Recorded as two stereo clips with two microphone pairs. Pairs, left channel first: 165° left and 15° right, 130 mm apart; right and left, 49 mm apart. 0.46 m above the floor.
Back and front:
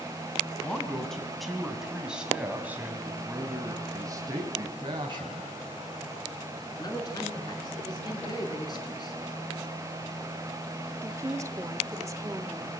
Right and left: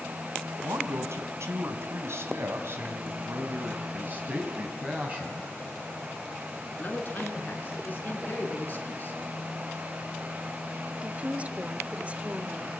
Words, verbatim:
One goes to two or three steps in rather a stately fashion. Little Tiny House, it was in very good use. The first boy put his hand on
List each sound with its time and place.
0.6 s a man speaking: 85° left, 3 m; by 5.5 s 30° left, 3 m
6.8 s a man speaking: 135° right, 5 m
10.9 s a woman speaking: 45° left, 1.2 m